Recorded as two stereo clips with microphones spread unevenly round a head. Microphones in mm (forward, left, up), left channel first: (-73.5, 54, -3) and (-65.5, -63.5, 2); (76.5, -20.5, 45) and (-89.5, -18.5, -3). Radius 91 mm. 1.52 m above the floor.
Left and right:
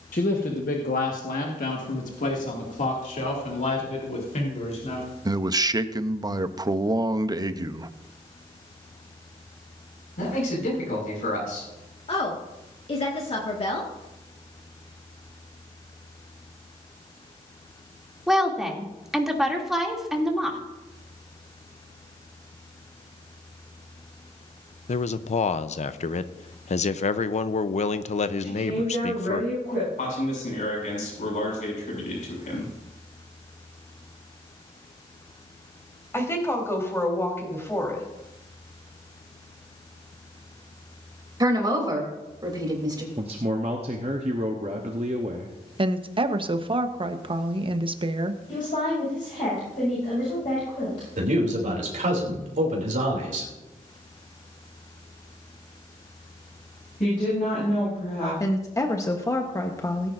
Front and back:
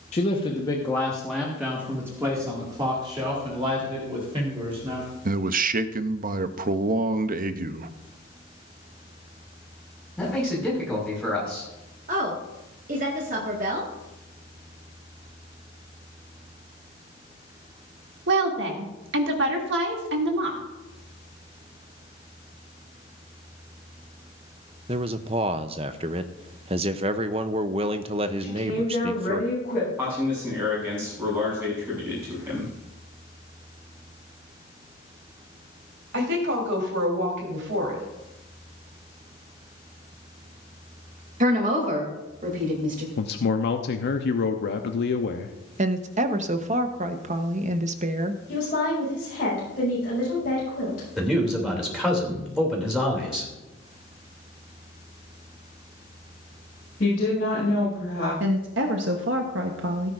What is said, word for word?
She lifted the big glass lamp down from its place on the clock shelf and lighted it with fingers numb. And it was shaken by a prolonged ague. That makes a difficulty for us. Oh, is that the supper bell? Well then, and the butterflies and the moth. There was a pause after it, as if everyone were willing to let his neighbor speak first. Haughtiness and arrogance were largely attributed to him. I think I'll go for a walk in the forest. Turn him over, repeated Mister Once more mounting her, he rode rapidly away. And it's ever so far, cried Polly in despair. He was lying with his head beneath a little bed quilt. The news about his cousin opened his eyes. He did not know, perhaps. And it's ever so far, cried Polly.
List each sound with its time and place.
0.1 s a man speaking: 50° left, 1.1 m; by 5.2 s 115° left, 4.5 m
5.2 s a man speaking: 145° right, 0.8 m
10.2 s a man speaking: 85° left, 5 m
12.1 s a woman speaking: 135° left, 1.9 m
18.3 s a woman speaking: 170° right, 2.5 m
24.9 s a man speaking: 115° left, 0.6 m
28.4 s a woman speaking: 45° left, 6.5 m
30.0 s a man speaking: 105° left, 6.5 m
36.1 s a woman speaking: 160° left, 4 m
41.4 s a woman speaking: 140° right, 3 m
43.2 s a man speaking: 30° right, 0.8 m
45.8 s a woman speaking: 130° right, 1.1 m
48.5 s a woman speaking: 45° left, 6 m
51.2 s a man speaking: 95° right, 3 m
57.0 s a woman speaking: 40° left, 6.5 m
58.4 s a woman speaking: 160° left, 1.1 m